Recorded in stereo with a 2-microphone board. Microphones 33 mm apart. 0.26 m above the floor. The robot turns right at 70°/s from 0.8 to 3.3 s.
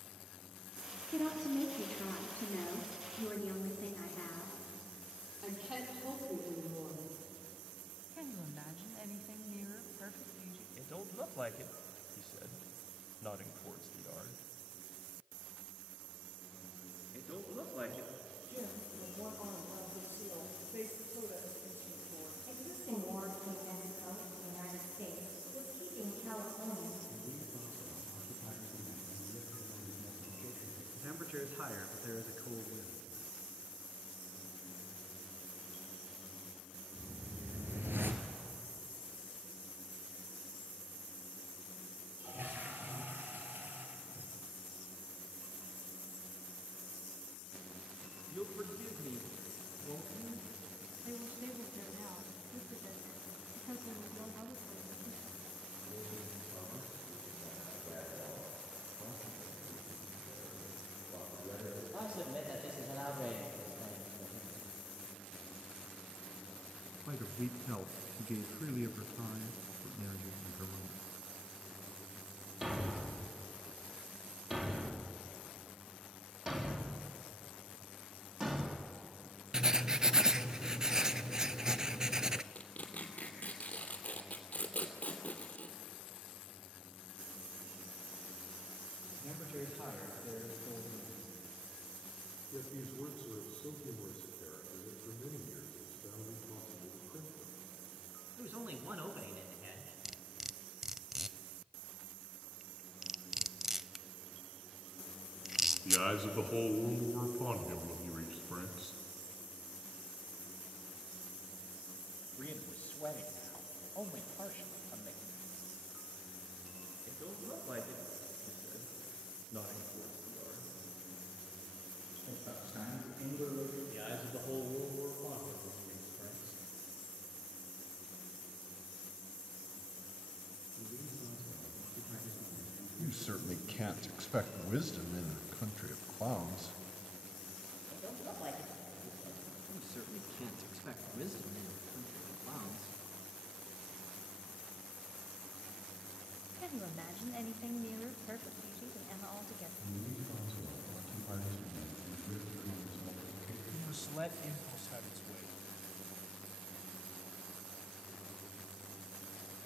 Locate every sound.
1.1 s a woman speaking: 10° right, 3 m; by 4.5 s 145° left, 3 m
5.4 s a woman speaking: 25° right (ahead or behind), 7.5 m
8.1 s a woman speaking: 15° right (ahead or behind), 1.3 m
10.8 s a man speaking: 15° left (ahead or behind), 1.0 m
17.1 s a man speaking: 15° right (ahead or behind), 3.5 m
18.5 s a woman speaking: 70° right (ahead or behind), 5 m
22.5 s a woman speaking: 80° right, 7 m
27.1 s a man speaking: 65° right (ahead or behind), 8.5 m
31.0 s a man speaking: 45° right (ahead or behind), 2.5 m
37.0 s a whoosh: 80° right, 2 m
42.2 s a toilet flushing: 65° right (ahead or behind), 3 m
48.3 s a woman speaking: 10° right (ahead or behind), 3 m
51.0 s a woman speaking: 50° right (ahead or behind), 2.5 m
55.9 s a man speaking: 60° right (ahead or behind), 6.5 m
61.9 s a man speaking: 30° right (ahead or behind), 7 m
67.1 s a man speaking: 20° right (ahead or behind), 2.0 m
72.6 s a thud: 20° right (ahead or behind), 4.5 m
79.5 s writing: 20° right (ahead or behind), 0.6 m
82.5 s tearing paper: 40° left (ahead or behind), 3 m
89.2 s a man speaking: 35° right (ahead or behind), 6.5 m
92.5 s a man speaking: 30° left (ahead or behind), 3.5 m
98.4 s a man speaking: 55° right (ahead or behind), 3.5 m
100.0 s cutlery clinking: 5° right (ahead or behind), 0.5 m
105.8 s a man speaking: 5° right (ahead or behind), 3 m
112.4 s a man speaking: 40° left (ahead or behind), 1.3 m
117.1 s a man speaking: 45° right (ahead or behind), 4 m
122.3 s a man speaking: 70° right (ahead or behind), 5.5 m
123.9 s a man speaking: 25° right (ahead or behind), 6 m
130.8 s a man speaking: centre (ahead or behind), 5 m
133.0 s a man speaking: 10° right (ahead or behind), 1.0 m
137.9 s a man speaking: 20° right (ahead or behind), 6.5 m
139.7 s a man speaking: 15° right (ahead or behind), 2.5 m
146.6 s a woman speaking: 5° right (ahead or behind), 0.9 m
149.8 s a man speaking: 15° right (ahead or behind), 7.5 m
153.7 s a man speaking: centre (ahead or behind), 1.1 m